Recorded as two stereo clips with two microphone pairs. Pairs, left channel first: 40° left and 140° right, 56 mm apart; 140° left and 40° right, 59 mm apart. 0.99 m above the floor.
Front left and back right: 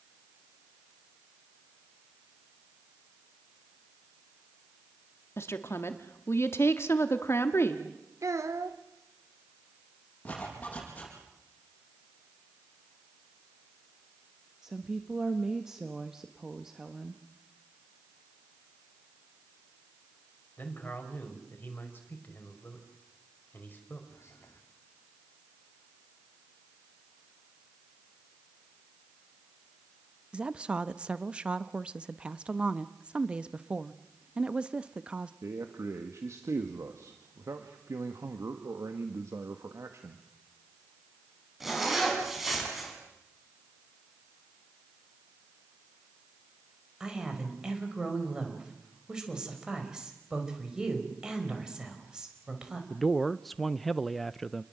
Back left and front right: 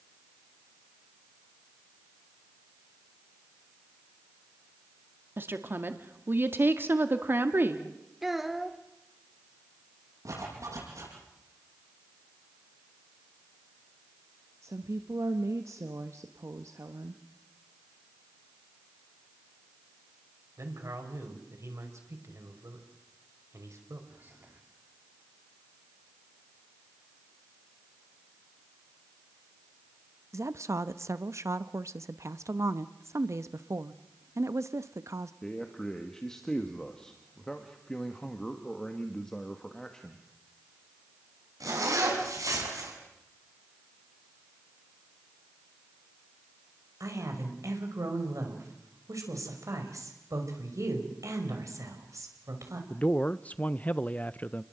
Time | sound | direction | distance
5.4 | a woman speaking | 5° left | 1.7 m
8.2 | a child speaking | 125° right | 1.9 m
10.2 | a zipper | 20° right | 9 m
14.6 | a woman speaking | 60° right | 1.4 m
20.6 | a man speaking | 15° right | 5 m
24.1 | whispering | 10° left | 2 m
30.3 | a woman speaking | 70° right | 1.0 m
35.4 | a man speaking | 140° right | 1.8 m
41.6 | a zipper | 50° right | 6 m
47.0 | a woman speaking | 60° right | 5 m
52.9 | a man speaking | 125° left | 0.6 m